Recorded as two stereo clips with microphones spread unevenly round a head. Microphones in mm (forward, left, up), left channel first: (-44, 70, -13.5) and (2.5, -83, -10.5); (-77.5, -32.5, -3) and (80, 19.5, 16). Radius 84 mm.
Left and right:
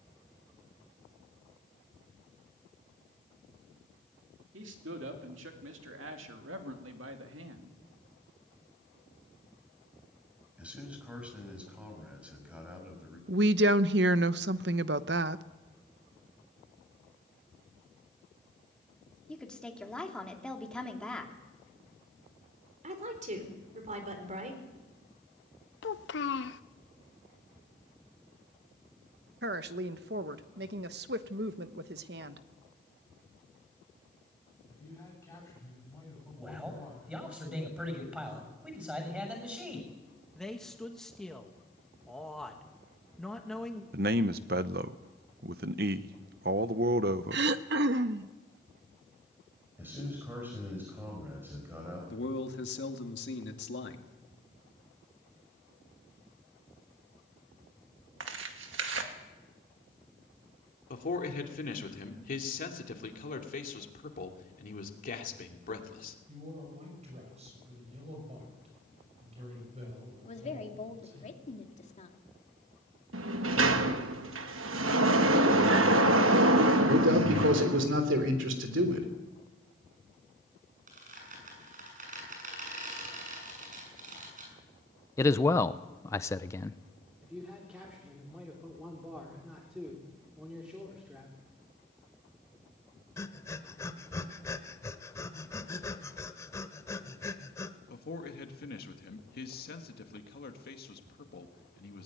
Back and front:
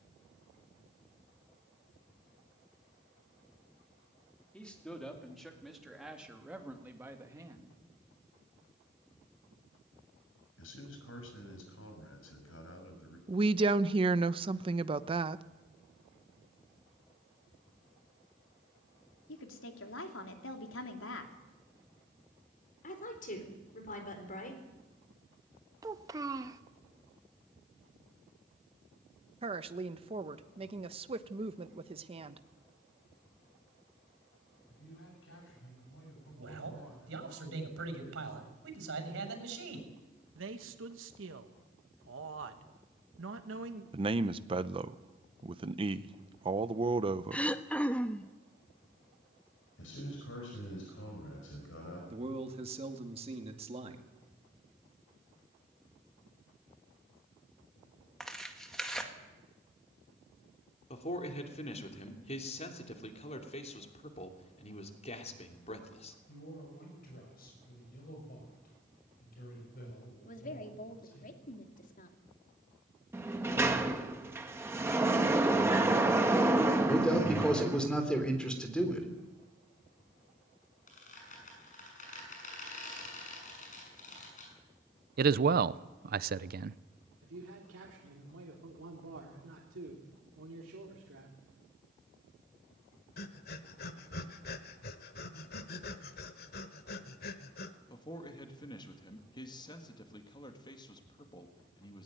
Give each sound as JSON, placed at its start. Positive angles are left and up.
{"t": 4.5, "sound": "a man speaking", "azimuth_deg": -80, "distance_m": 3.5}
{"t": 10.6, "sound": "a man speaking", "azimuth_deg": -155, "distance_m": 6.0}
{"t": 13.3, "sound": "a woman speaking", "azimuth_deg": -45, "distance_m": 0.7}
{"t": 19.3, "sound": "a woman speaking", "azimuth_deg": -170, "distance_m": 3.0}
{"t": 22.8, "sound": "a woman speaking", "azimuth_deg": -120, "distance_m": 4.5}
{"t": 25.8, "sound": "a child speaking", "azimuth_deg": 90, "distance_m": 0.9}
{"t": 29.4, "sound": "a woman speaking", "azimuth_deg": -40, "distance_m": 1.1}
{"t": 34.7, "sound": "a man speaking", "azimuth_deg": 180, "distance_m": 9.5}
{"t": 36.4, "sound": "a man speaking", "azimuth_deg": 10, "distance_m": 7.0}
{"t": 40.4, "sound": "a man speaking", "azimuth_deg": 20, "distance_m": 1.8}
{"t": 43.9, "sound": "a man speaking", "azimuth_deg": -40, "distance_m": 0.9}
{"t": 47.3, "sound": "throat clearing", "azimuth_deg": -75, "distance_m": 0.9}
{"t": 49.8, "sound": "a man speaking", "azimuth_deg": -150, "distance_m": 5.5}
{"t": 52.1, "sound": "a man speaking", "azimuth_deg": 75, "distance_m": 2.0}
{"t": 58.2, "sound": "tearing paper", "azimuth_deg": -75, "distance_m": 2.0}
{"t": 60.9, "sound": "a man speaking", "azimuth_deg": 145, "distance_m": 2.5}
{"t": 66.3, "sound": "a man speaking", "azimuth_deg": -125, "distance_m": 6.5}
{"t": 70.2, "sound": "a woman speaking", "azimuth_deg": 155, "distance_m": 2.5}
{"t": 73.1, "sound": "a sliding door", "azimuth_deg": -60, "distance_m": 1.5}
{"t": 76.9, "sound": "a man speaking", "azimuth_deg": -75, "distance_m": 3.5}
{"t": 80.9, "sound": "a squeak", "azimuth_deg": -115, "distance_m": 7.0}
{"t": 85.2, "sound": "a man speaking", "azimuth_deg": 35, "distance_m": 0.7}
{"t": 87.2, "sound": "a man speaking", "azimuth_deg": 10, "distance_m": 3.0}
{"t": 93.2, "sound": "breathing", "azimuth_deg": 175, "distance_m": 1.3}
{"t": 97.9, "sound": "a man speaking", "azimuth_deg": 135, "distance_m": 1.9}